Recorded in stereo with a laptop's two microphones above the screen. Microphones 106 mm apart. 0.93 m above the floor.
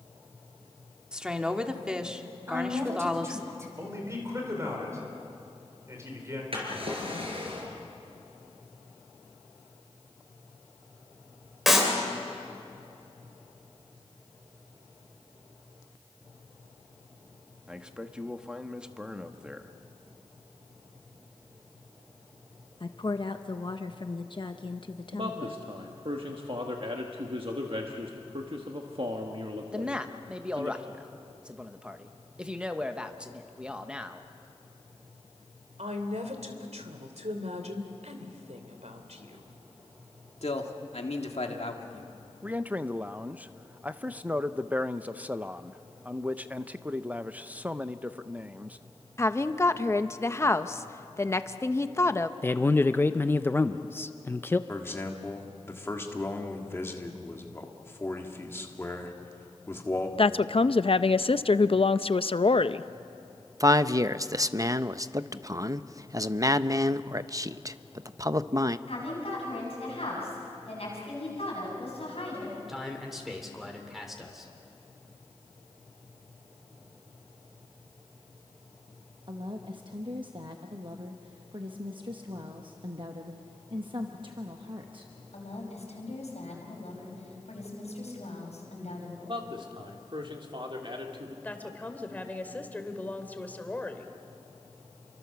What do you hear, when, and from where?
1.1 s a woman speaking: 10° right (ahead or behind), 2 m
2.5 s a woman speaking: 25° right (ahead or behind), 6.5 m
3.8 s a man speaking: 25° right (ahead or behind), 4 m
6.5 s a drawer: 55° right (ahead or behind), 5.5 m
11.7 s a clap: centre (ahead or behind), 3 m
17.7 s a man speaking: 10° right (ahead or behind), 1.5 m
22.8 s a woman speaking: 45° left (ahead or behind), 0.9 m
25.1 s a man speaking: 50° right (ahead or behind), 1.4 m
29.7 s a man speaking: 10° right (ahead or behind), 0.8 m
35.8 s a woman speaking: 85° right, 2.5 m
40.4 s a man speaking: 70° left (ahead or behind), 1.8 m
42.4 s a man speaking: 15° right (ahead or behind), 0.6 m
49.2 s a woman speaking: 25° left (ahead or behind), 1.0 m
52.4 s a man speaking: 20° left (ahead or behind), 0.5 m
54.7 s a man speaking: 25° left (ahead or behind), 1.7 m
60.2 s a woman speaking: 55° left (ahead or behind), 0.5 m
63.6 s a man speaking: 30° right (ahead or behind), 0.7 m
68.9 s a woman speaking: 60° left (ahead or behind), 7.5 m
72.7 s a man speaking: 5° right (ahead or behind), 3 m
79.3 s a woman speaking: 45° right (ahead or behind), 1.0 m
85.3 s a woman speaking: 80° left, 5.5 m
89.2 s a man speaking: 50° right (ahead or behind), 3 m
91.4 s a woman speaking: 15° left (ahead or behind), 3 m